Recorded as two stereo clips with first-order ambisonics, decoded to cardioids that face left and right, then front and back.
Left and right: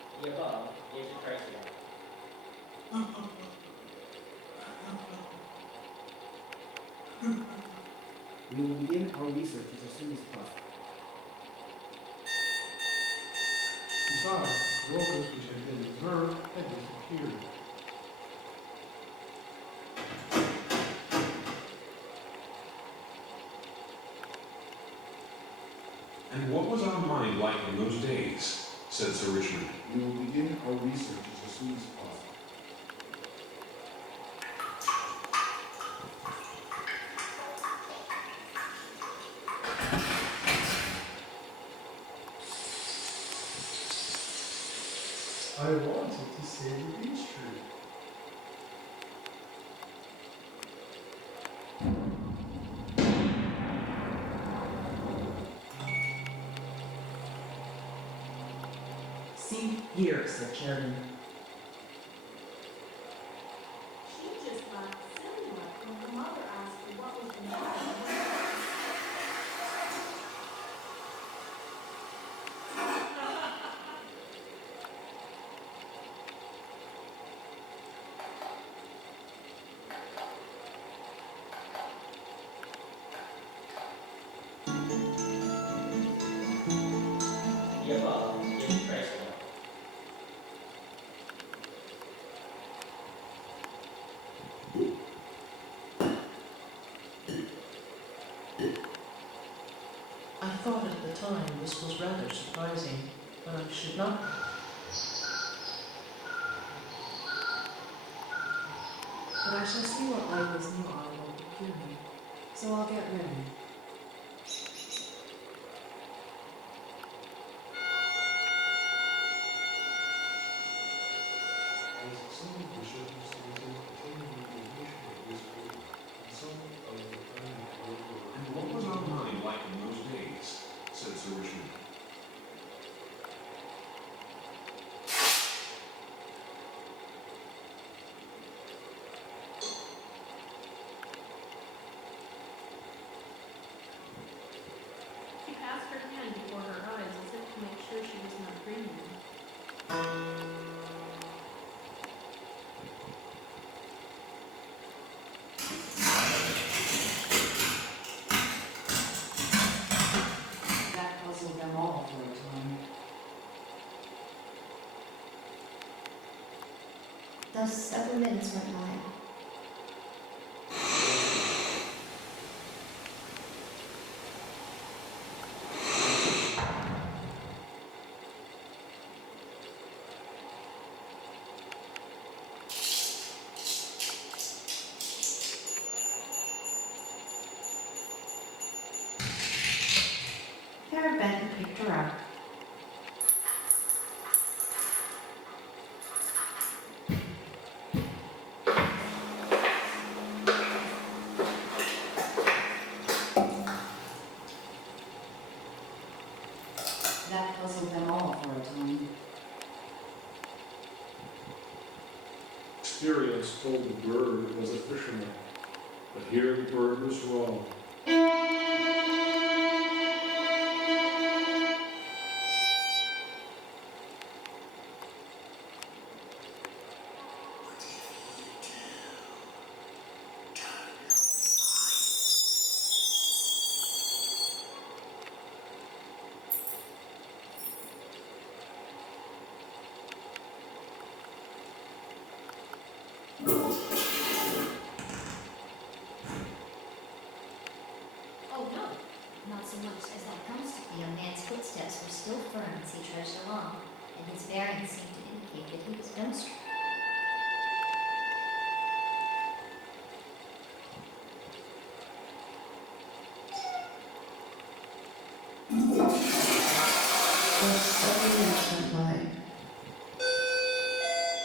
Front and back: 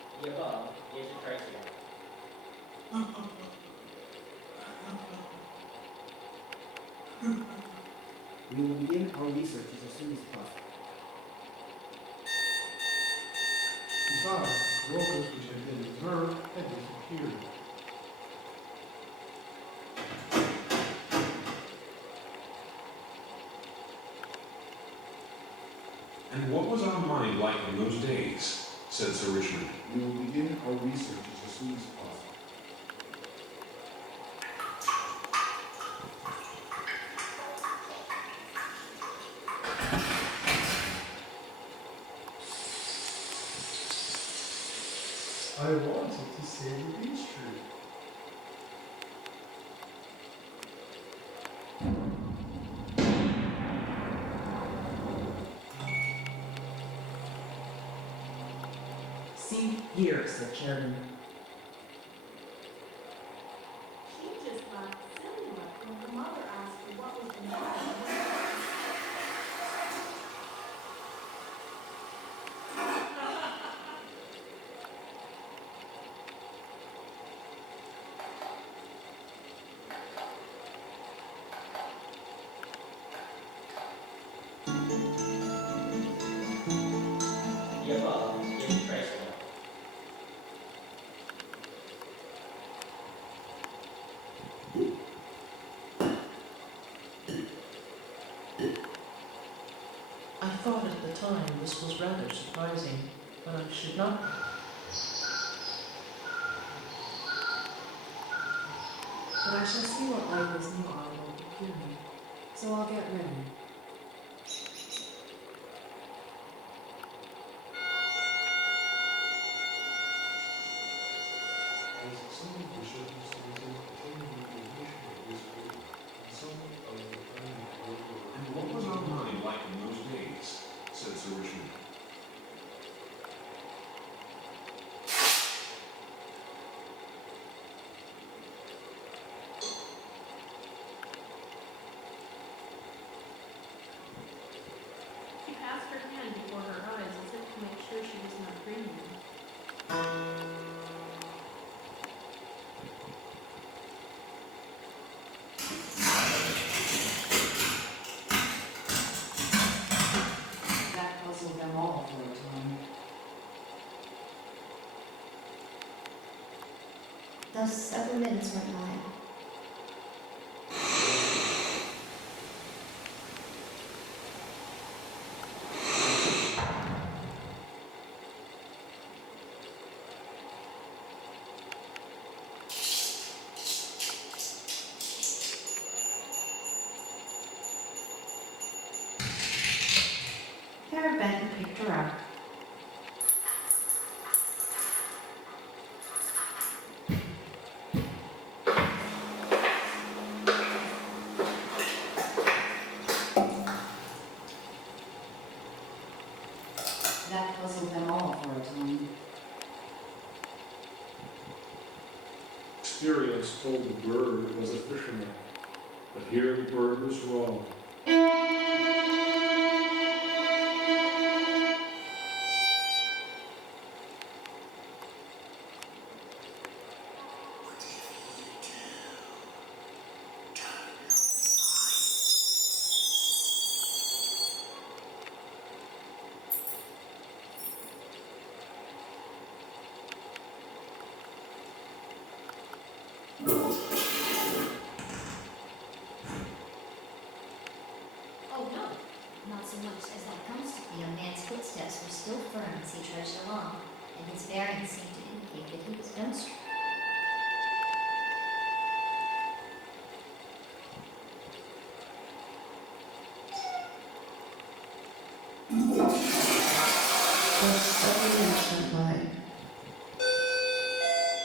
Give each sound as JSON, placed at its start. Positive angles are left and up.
{"t": 0.1, "sound": "a man speaking", "azimuth_deg": 75, "distance_m": 1.5}
{"t": 2.9, "sound": "laughter", "azimuth_deg": 100, "distance_m": 0.9}
{"t": 8.5, "sound": "a man speaking", "azimuth_deg": -10, "distance_m": 0.6}
{"t": 12.2, "sound": "an alarm clock", "azimuth_deg": -25, "distance_m": 1.4}
{"t": 14.1, "sound": "a man speaking", "azimuth_deg": 90, "distance_m": 0.9}
{"t": 20.0, "sound": "a rattle", "azimuth_deg": 80, "distance_m": 1.2}
{"t": 26.3, "sound": "a man speaking", "azimuth_deg": 35, "distance_m": 1.3}
{"t": 29.9, "sound": "a man speaking", "azimuth_deg": 105, "distance_m": 1.8}
{"t": 34.4, "sound": "a running tap", "azimuth_deg": 95, "distance_m": 0.8}
{"t": 39.6, "sound": "crumpling", "azimuth_deg": 110, "distance_m": 1.8}
{"t": 42.4, "sound": "frying", "azimuth_deg": 55, "distance_m": 1.9}
{"t": 45.6, "sound": "a man speaking", "azimuth_deg": -25, "distance_m": 1.5}
{"t": 51.8, "sound": "a gunshot", "azimuth_deg": 90, "distance_m": 0.8}
{"t": 55.7, "sound": "a microwave", "azimuth_deg": -120, "distance_m": 0.5}
{"t": 59.4, "sound": "a woman speaking", "azimuth_deg": -5, "distance_m": 0.6}
{"t": 64.1, "sound": "a woman speaking", "azimuth_deg": 125, "distance_m": 1.0}
{"t": 67.4, "sound": "a toilet flushing", "azimuth_deg": 35, "distance_m": 1.8}
{"t": 73.1, "sound": "laughter", "azimuth_deg": -105, "distance_m": 0.7}
{"t": 78.2, "sound": "an alarm clock", "azimuth_deg": 135, "distance_m": 0.7}
{"t": 84.7, "sound": "a guitar", "azimuth_deg": -120, "distance_m": 0.7}
{"t": 87.8, "sound": "a man speaking", "azimuth_deg": 60, "distance_m": 1.6}
{"t": 94.7, "sound": "a pop", "azimuth_deg": 120, "distance_m": 1.0}
{"t": 100.4, "sound": "a woman speaking", "azimuth_deg": 180, "distance_m": 0.7}
{"t": 104.2, "sound": "a bird", "azimuth_deg": 145, "distance_m": 1.2}
{"t": 109.5, "sound": "a woman speaking", "azimuth_deg": -140, "distance_m": 0.6}
{"t": 114.5, "sound": "a squeak", "azimuth_deg": 175, "distance_m": 0.6}
{"t": 117.7, "sound": "a violin", "azimuth_deg": 60, "distance_m": 1.7}
{"t": 121.9, "sound": "a man speaking", "azimuth_deg": 35, "distance_m": 1.3}
{"t": 128.3, "sound": "a man speaking", "azimuth_deg": 60, "distance_m": 2.0}
{"t": 135.1, "sound": "tearing paper", "azimuth_deg": 160, "distance_m": 0.6}
{"t": 139.6, "sound": "a cowbell", "azimuth_deg": -105, "distance_m": 1.7}
{"t": 145.5, "sound": "a woman speaking", "azimuth_deg": 35, "distance_m": 0.5}
{"t": 149.9, "sound": "a guitar", "azimuth_deg": 25, "distance_m": 0.7}
{"t": 155.6, "sound": "tearing paper", "azimuth_deg": -95, "distance_m": 1.2}
{"t": 160.9, "sound": "a woman speaking", "azimuth_deg": -35, "distance_m": 1.2}
{"t": 167.5, "sound": "a woman speaking", "azimuth_deg": -115, "distance_m": 0.9}
{"t": 170.7, "sound": "snoring", "azimuth_deg": 100, "distance_m": 1.0}
{"t": 176.6, "sound": "an explosion", "azimuth_deg": -90, "distance_m": 0.9}
{"t": 182.7, "sound": "chewing", "azimuth_deg": -70, "distance_m": 1.0}
{"t": 185.7, "sound": "a bell", "azimuth_deg": 90, "distance_m": 1.5}
{"t": 189.2, "sound": "scissors", "azimuth_deg": 30, "distance_m": 0.6}
{"t": 190.9, "sound": "a woman speaking", "azimuth_deg": 100, "distance_m": 1.0}
{"t": 193.2, "sound": "a rattle", "azimuth_deg": -70, "distance_m": 0.6}
{"t": 197.1, "sound": "a thud", "azimuth_deg": 120, "distance_m": 1.9}
{"t": 198.7, "sound": "footsteps", "azimuth_deg": -65, "distance_m": 1.7}
{"t": 203.4, "sound": "dripping", "azimuth_deg": 35, "distance_m": 0.5}
{"t": 207.2, "sound": "a woman speaking", "azimuth_deg": -85, "distance_m": 1.1}
{"t": 212.8, "sound": "a man speaking", "azimuth_deg": 100, "distance_m": 1.7}
{"t": 218.1, "sound": "a violin", "azimuth_deg": 175, "distance_m": 0.6}
{"t": 221.8, "sound": "a violin", "azimuth_deg": -90, "distance_m": 0.7}
{"t": 227.6, "sound": "whispering", "azimuth_deg": 140, "distance_m": 0.5}
{"t": 231.1, "sound": "a chime", "azimuth_deg": 130, "distance_m": 0.8}
{"t": 236.5, "sound": "keys jangling", "azimuth_deg": -60, "distance_m": 0.6}
{"t": 243.4, "sound": "a toilet flushing", "azimuth_deg": 90, "distance_m": 1.1}
{"t": 244.7, "sound": "a zipper", "azimuth_deg": -80, "distance_m": 0.6}
{"t": 248.5, "sound": "a woman speaking", "azimuth_deg": 30, "distance_m": 0.7}
{"t": 250.9, "sound": "a woman speaking", "azimuth_deg": 85, "distance_m": 0.8}
{"t": 256.6, "sound": "a trumpet", "azimuth_deg": 130, "distance_m": 1.4}
{"t": 263.5, "sound": "a cat meowing", "azimuth_deg": -120, "distance_m": 1.4}
{"t": 265.7, "sound": "a toilet flushing", "azimuth_deg": 115, "distance_m": 1.7}
{"t": 267.6, "sound": "a woman speaking", "azimuth_deg": 160, "distance_m": 0.6}
{"t": 270.2, "sound": "a doorbell", "azimuth_deg": 20, "distance_m": 1.3}